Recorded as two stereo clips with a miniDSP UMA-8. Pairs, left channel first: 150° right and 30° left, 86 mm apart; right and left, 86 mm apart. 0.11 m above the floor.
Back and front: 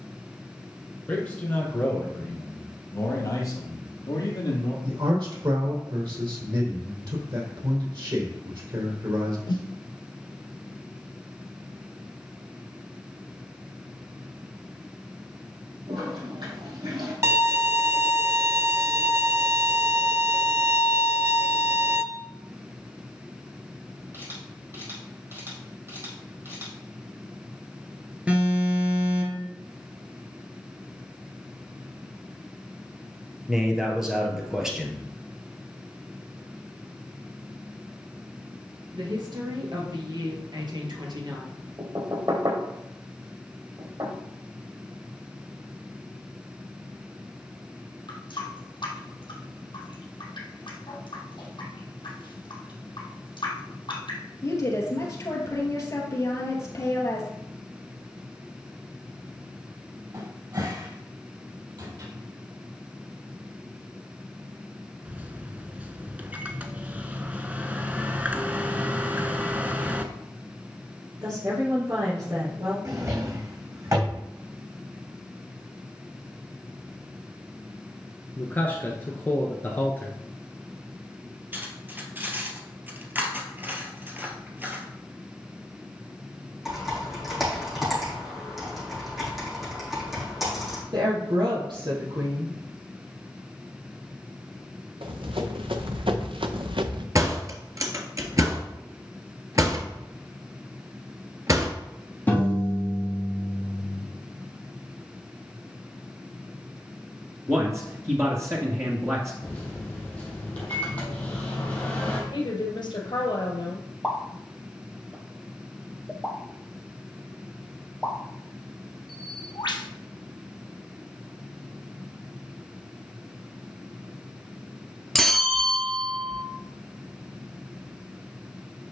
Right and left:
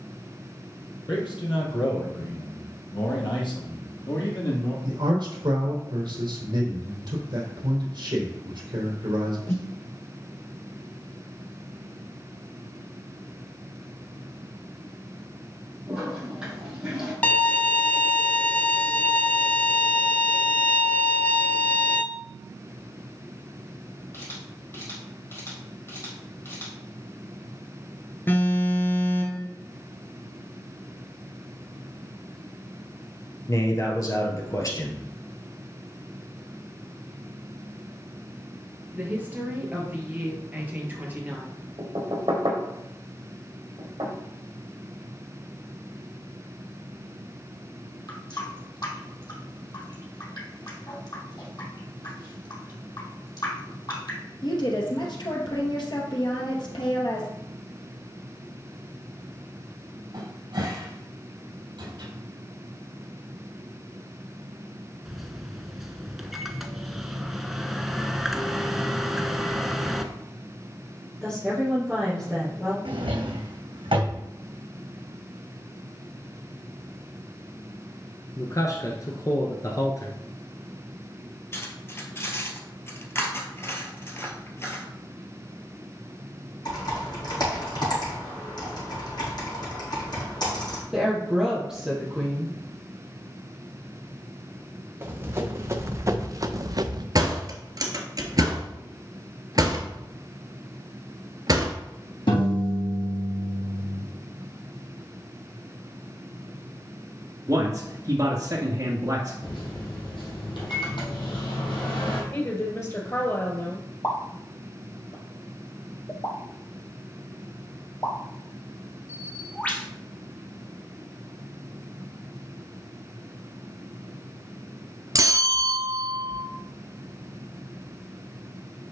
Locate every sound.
1.1 s a man speaking: 75° right, 3.5 m; by 4.7 s 120° right, 3.5 m
4.8 s a man speaking: 60° left, 3.5 m
9.5 s a snare drum: 135° right, 2 m
15.9 s a toilet flushing: 10° left, 5 m
17.2 s a violin: 20° right, 0.5 m
24.1 s a camera shutter: 30° right, 4.5 m
28.3 s an alarm: 35° right, 1.9 m
33.5 s a man speaking: 55° right, 2.5 m
38.9 s a woman speaking: 25° left, 2.5 m
41.8 s knocking: 65° left, 4 m
48.1 s a running tap: 125° right, 2.5 m
54.4 s a woman speaking: 100° right, 3 m
60.1 s a cupboard door: 65° left, 4.5 m
65.0 s a microwave: 10° left, 0.9 m
71.2 s a woman speaking: 5° right, 5 m
72.8 s a drawer: 80° left, 2 m
78.4 s a man speaking: 95° right, 1.4 m
81.5 s cutlery clinking: 35° right, 1.5 m
86.7 s typing on a keyboard: 60° right, 4.5 m
90.9 s a woman speaking: 5° left, 3 m
95.0 s running footsteps: 25° left, 2.5 m; by 97.0 s 55° left, 1.0 m
97.2 s a door slam: 70° left, 1.5 m
102.3 s a piano: 80° right, 4.5 m
107.5 s a man speaking: 65° left, 1.7 m
109.4 s a microwave: 75° right, 3 m
112.3 s a woman speaking: 140° right, 2.5 m
114.0 s a pop: 50° right, 1.7 m
119.1 s a bird: 160° right, 1.2 m
125.2 s a bell: 120° left, 0.8 m